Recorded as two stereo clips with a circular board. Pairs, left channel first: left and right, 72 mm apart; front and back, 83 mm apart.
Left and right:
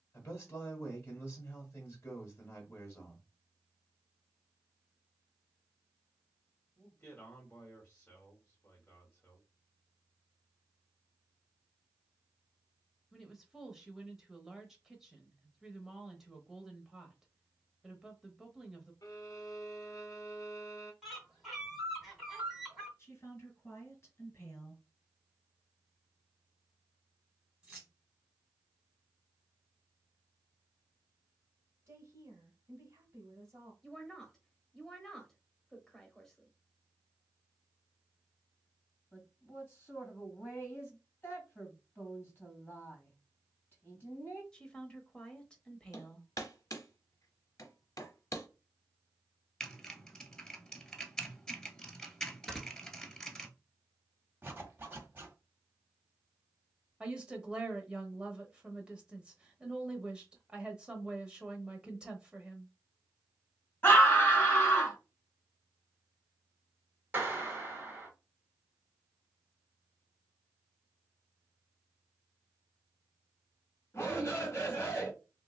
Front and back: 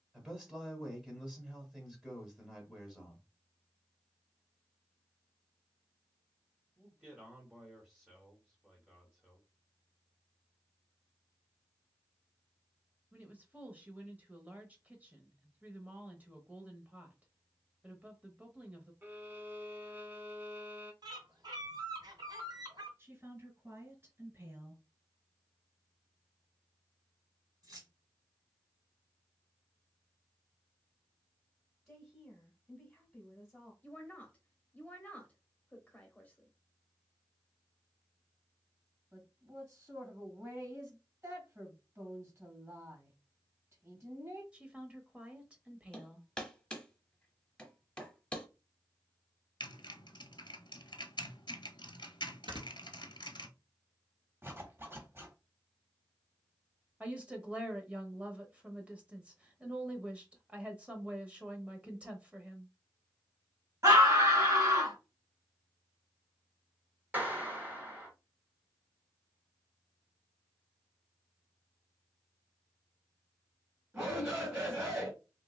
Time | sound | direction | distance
0.1 | a man speaking | 110° left | 1.3 m
6.8 | a man speaking | 120° left | 1.2 m
13.1 | a woman speaking | 165° right | 0.9 m
19.0 | a violin | 115° left | 0.7 m
21.0 | a bird | 175° right | 2.5 m
23.0 | a woman speaking | 130° left | 2.5 m
27.6 | keys jangling | 165° right | 1.6 m
31.9 | a woman speaking | 80° right | 1.1 m
33.8 | a woman speaking | 25° left | 1.2 m
39.1 | a woman speaking | 140° left | 2.5 m
44.5 | a woman speaking | 135° left | 0.9 m
45.9 | hammering | 75° left | 0.9 m
49.6 | typing on a keyboard | 10° left | 0.8 m
52.5 | snoring | straight behind | 1.6 m
54.4 | a zipper | 135° right | 1.3 m
57.0 | a woman speaking | 140° right | 0.9 m
63.8 | a scream | 145° left | 1.8 m
67.1 | a clap | 130° right | 1.5 m
73.9 | a shout | 115° left | 1.8 m